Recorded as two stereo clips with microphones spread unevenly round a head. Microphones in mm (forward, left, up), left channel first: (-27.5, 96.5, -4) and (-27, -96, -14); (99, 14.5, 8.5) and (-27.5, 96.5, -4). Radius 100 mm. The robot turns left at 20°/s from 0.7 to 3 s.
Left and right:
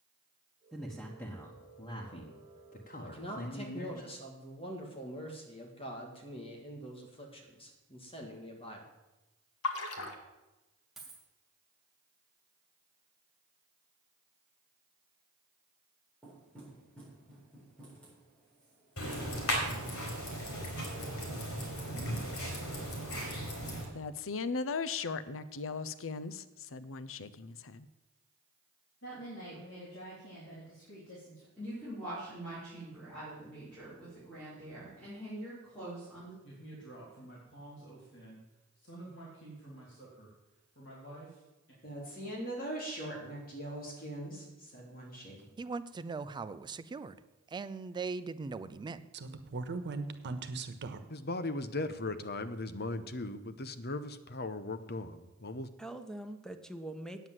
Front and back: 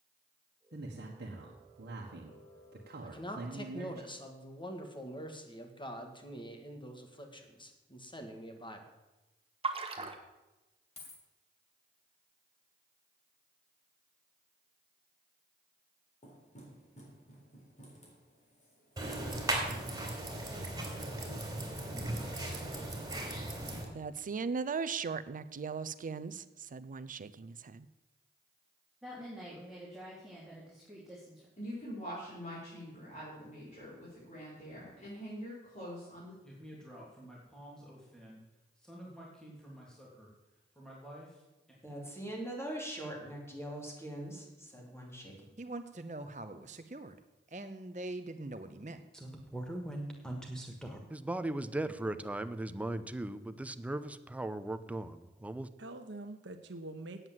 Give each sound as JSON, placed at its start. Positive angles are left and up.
{"t": 0.7, "sound": "a man speaking", "azimuth_deg": 180, "distance_m": 1.3}
{"t": 3.0, "sound": "a man speaking", "azimuth_deg": 25, "distance_m": 1.9}
{"t": 9.6, "sound": "a splash", "azimuth_deg": 95, "distance_m": 1.5}
{"t": 11.0, "sound": "a dropped coin", "azimuth_deg": 0, "distance_m": 2.5}
{"t": 16.2, "sound": "knocking", "azimuth_deg": 5, "distance_m": 4.0}
{"t": 19.0, "sound": "ticking", "azimuth_deg": 80, "distance_m": 3.5}
{"t": 23.9, "sound": "a woman speaking", "azimuth_deg": 110, "distance_m": 0.6}
{"t": 29.0, "sound": "a woman speaking", "azimuth_deg": 60, "distance_m": 4.0}
{"t": 31.6, "sound": "a woman speaking", "azimuth_deg": 5, "distance_m": 5.0}
{"t": 36.4, "sound": "a man speaking", "azimuth_deg": 50, "distance_m": 3.0}
{"t": 41.8, "sound": "a woman speaking", "azimuth_deg": 40, "distance_m": 3.5}
{"t": 45.6, "sound": "a man speaking", "azimuth_deg": -160, "distance_m": 0.6}
{"t": 49.1, "sound": "a woman speaking", "azimuth_deg": -120, "distance_m": 1.2}
{"t": 51.1, "sound": "a man speaking", "azimuth_deg": 65, "distance_m": 0.7}
{"t": 55.8, "sound": "a woman speaking", "azimuth_deg": 175, "distance_m": 0.9}